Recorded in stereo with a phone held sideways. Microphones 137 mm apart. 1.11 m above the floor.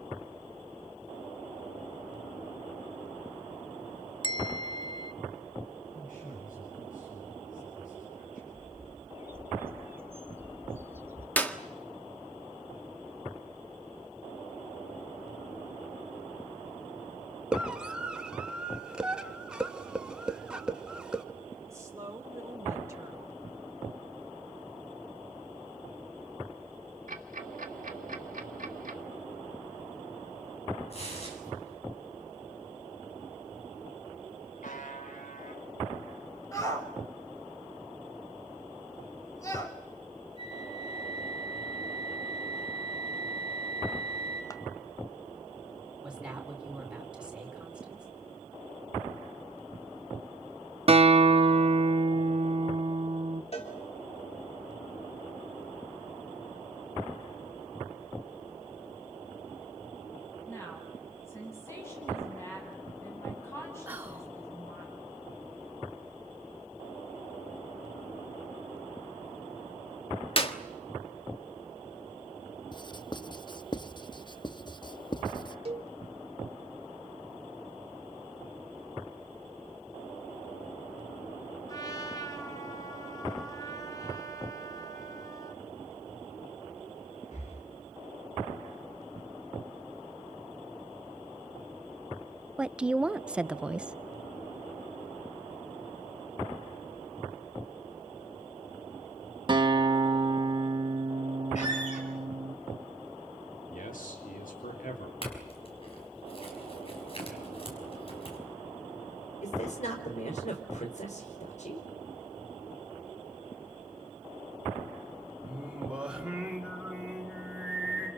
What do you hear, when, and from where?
4.2 s a bell: 35° left (ahead or behind), 0.6 m
5.9 s a man speaking: 75° left (ahead or behind), 7.5 m
8.5 s a bird: 15° right (ahead or behind), 0.7 m
11.4 s a clap: 10° left (ahead or behind), 1.7 m
17.5 s a scream: 5° right (ahead or behind), 2.5 m
21.7 s a woman speaking: 20° right (ahead or behind), 3 m
27.1 s ticking: 85° right, 1.9 m
30.9 s tearing paper: 50° left (ahead or behind), 9 m
34.6 s a buzzer: 70° left (ahead or behind), 2.5 m
36.5 s a shout: 25° left (ahead or behind), 5.5 m
40.4 s a flute: 40° left (ahead or behind), 8.5 m
44.5 s scissors: 25° left (ahead or behind), 0.9 m
46.0 s a woman speaking: 10° right (ahead or behind), 4 m
50.9 s a guitar: 45° right (ahead or behind), 0.7 m
53.5 s a cowbell: 50° left (ahead or behind), 3.5 m
60.5 s a woman speaking: 20° left (ahead or behind), 9.5 m
63.9 s whispering: 15° right (ahead or behind), 3 m
70.4 s a clap: 40° left (ahead or behind), 1.5 m
72.7 s writing: 35° left (ahead or behind), 0.6 m
75.7 s a cowbell: 45° right (ahead or behind), 1.5 m
81.7 s a trumpet: 25° left (ahead or behind), 2.5 m
87.3 s breathing: 55° left (ahead or behind), 3 m
92.6 s a woman speaking: 5° right (ahead or behind), 0.5 m
99.5 s a guitar: 35° right (ahead or behind), 0.8 m
101.5 s a squeak: 60° left (ahead or behind), 5.5 m
103.7 s a man speaking: 80° left, 3.5 m
105.2 s a clink: 40° left (ahead or behind), 5.5 m
109.4 s a man speaking: 60° left (ahead or behind), 5 m
115.5 s singing: 10° right (ahead or behind), 3 m